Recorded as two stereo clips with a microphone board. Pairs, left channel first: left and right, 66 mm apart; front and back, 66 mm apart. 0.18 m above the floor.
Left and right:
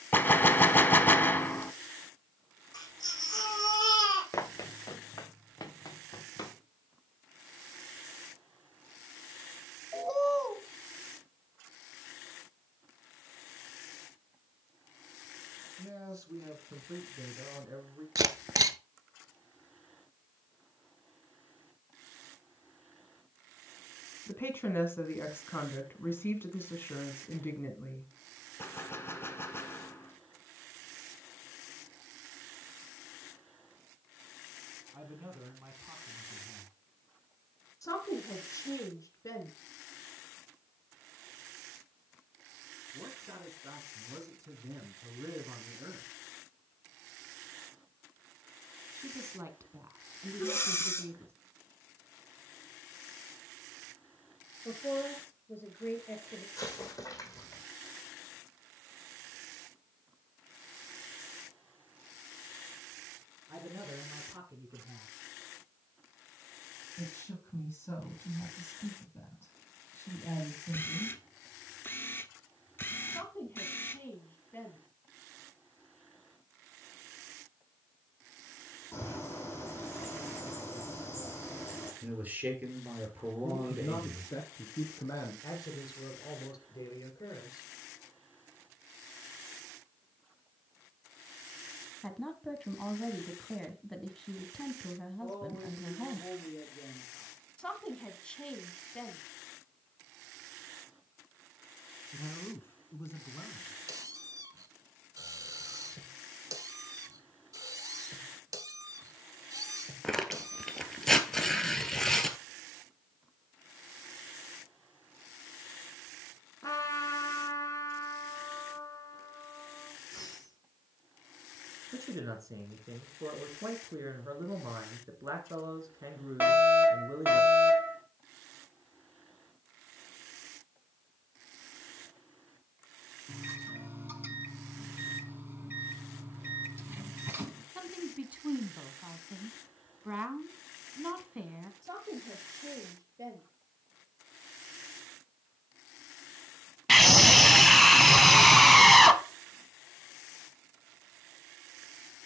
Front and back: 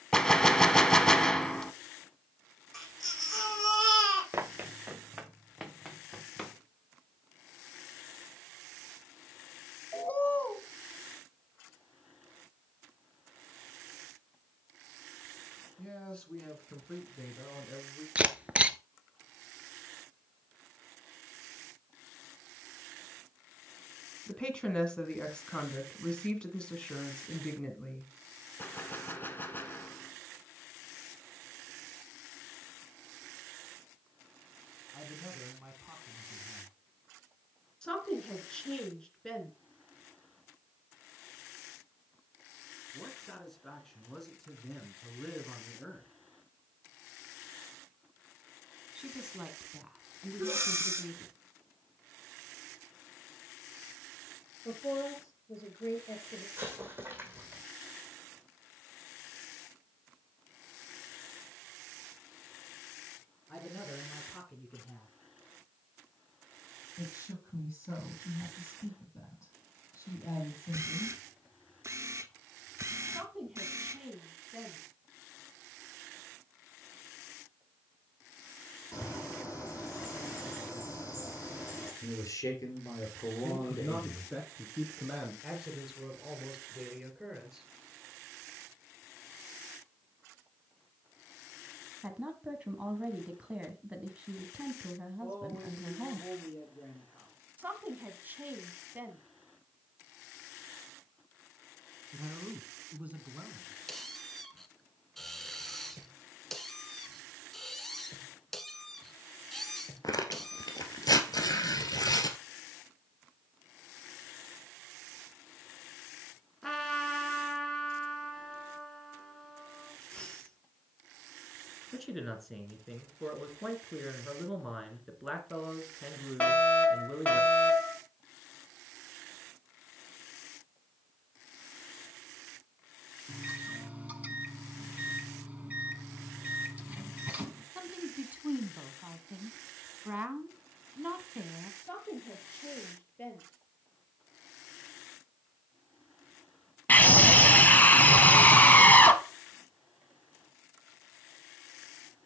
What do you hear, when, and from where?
0.1 s a gunshot: 70° left, 0.7 m
2.7 s a baby crying: 85° left, 4.5 m
4.3 s running footsteps: 130° left, 0.9 m; by 6.6 s 80° left, 3 m
9.9 s a bird: 5° right, 1.1 m
15.8 s a man speaking: 70° right, 2.5 m
18.1 s a camera shutter: 110° right, 0.6 m
24.3 s a woman speaking: 65° left, 1.6 m
28.6 s a gunshot: 45° left, 1.5 m
34.9 s a man speaking: 105° right, 1.9 m
37.8 s a woman speaking: 75° left, 2.5 m
42.9 s a man speaking: 85° right, 2.5 m
49.0 s a woman speaking: 105° right, 1.4 m
50.4 s breathing: 135° left, 1.9 m
54.6 s a woman speaking: 30° left, 3 m
56.6 s an explosion: 120° left, 2.5 m
63.5 s a man speaking: 70° right, 2.5 m
67.0 s a woman speaking: 30° left, 6 m
70.7 s a camera shutter: 145° left, 0.6 m
73.1 s a woman speaking: 100° left, 1.6 m
78.9 s a bird: 30° left, 6 m
82.0 s a man speaking: 30° right, 3 m
83.4 s a man speaking: 85° left, 2 m
85.4 s a man speaking: 95° left, 3.5 m
92.0 s a woman speaking: 165° left, 1.2 m
95.2 s a man speaking: 55° left, 5 m
97.6 s a woman speaking: 150° left, 1.3 m
102.1 s a man speaking: 120° left, 1.4 m
103.9 s a squeak: 85° right, 1.1 m
110.0 s tearing paper: 5° left, 1.2 m
116.6 s a trumpet: 80° left, 1.7 m
120.0 s a dropped coin: 70° left, 1.7 m
121.9 s a man speaking: 90° right, 2 m
126.4 s a fire alarm: 55° right, 3 m
133.3 s a microwave: 125° right, 1.0 m
137.8 s a woman speaking: 140° right, 1.1 m
141.8 s a woman speaking: 60° right, 3.5 m
146.9 s a scream: straight ahead, 1.0 m